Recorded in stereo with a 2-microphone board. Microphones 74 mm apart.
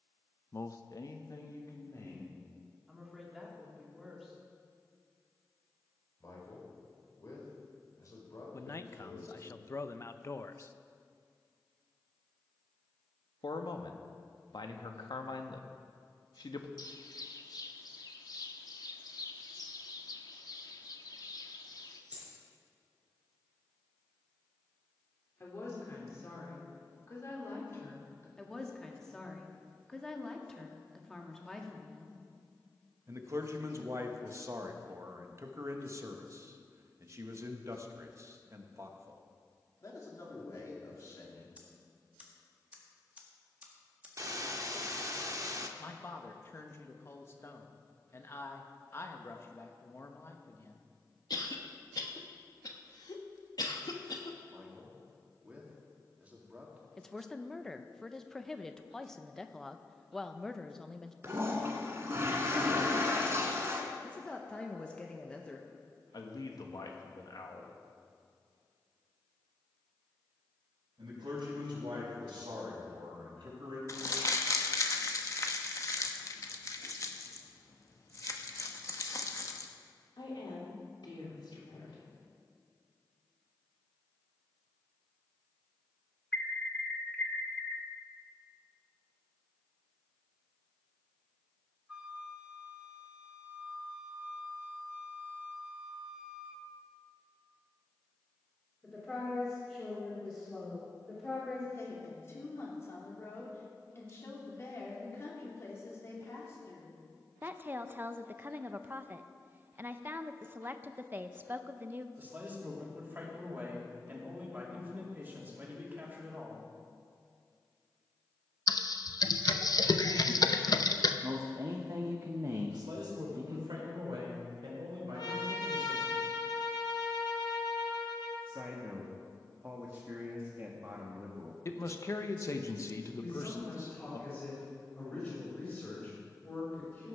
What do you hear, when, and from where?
0.5 s a man speaking: 35° left (ahead or behind), 0.6 m; by 2.4 s 45° left (ahead or behind), 2.5 m
2.9 s a woman speaking: centre (ahead or behind), 2.5 m
6.2 s a man speaking: 50° left (ahead or behind), 3.5 m
8.5 s a man speaking: 40° left (ahead or behind), 0.5 m
13.4 s a man speaking: 75° left (ahead or behind), 1.0 m
16.8 s a bird: 60° left (ahead or behind), 0.8 m
22.1 s a dropped coin: 80° left, 4 m
25.4 s a woman speaking: 35° left (ahead or behind), 3 m
28.4 s a woman speaking: 5° left (ahead or behind), 1.5 m
33.1 s a man speaking: 40° right (ahead or behind), 1.1 m
39.8 s a man speaking: 45° left (ahead or behind), 2.5 m
41.6 s ticking: 20° right (ahead or behind), 1.7 m
44.2 s a hiss: 50° right (ahead or behind), 0.8 m
45.8 s a man speaking: 35° left (ahead or behind), 1.1 m
51.3 s a cough: 60° left (ahead or behind), 1.0 m
54.5 s a man speaking: 20° right (ahead or behind), 2 m
57.0 s a woman speaking: 5° left (ahead or behind), 0.6 m
61.2 s a toilet flushing: 35° right (ahead or behind), 1.6 m
64.0 s a woman speaking: 15° left (ahead or behind), 0.8 m
66.1 s a man speaking: 60° left (ahead or behind), 1.4 m
71.0 s a man speaking: 85° right, 5 m
73.9 s crumpling: 45° left (ahead or behind), 0.9 m
80.2 s a woman speaking: 75° left (ahead or behind), 3 m
86.3 s an alarm: 20° left (ahead or behind), 1.3 m
91.9 s a flute: 15° right (ahead or behind), 1.7 m
98.8 s a woman speaking: 20° left (ahead or behind), 2.5 m
101.8 s a woman speaking: 40° left (ahead or behind), 3 m
107.4 s a woman speaking: 25° right (ahead or behind), 0.5 m
112.2 s a man speaking: 25° right (ahead or behind), 2.5 m
118.7 s typing on a keyboard: 60° left (ahead or behind), 0.6 m
121.2 s a man speaking: 45° right (ahead or behind), 0.8 m
122.7 s a man speaking: 80° right, 3 m
125.1 s a trumpet: 80° left, 1.8 m
128.5 s a man speaking: 30° right (ahead or behind), 1.2 m
131.7 s a man speaking: 40° left (ahead or behind), 0.8 m
133.2 s a man speaking: 30° left (ahead or behind), 5 m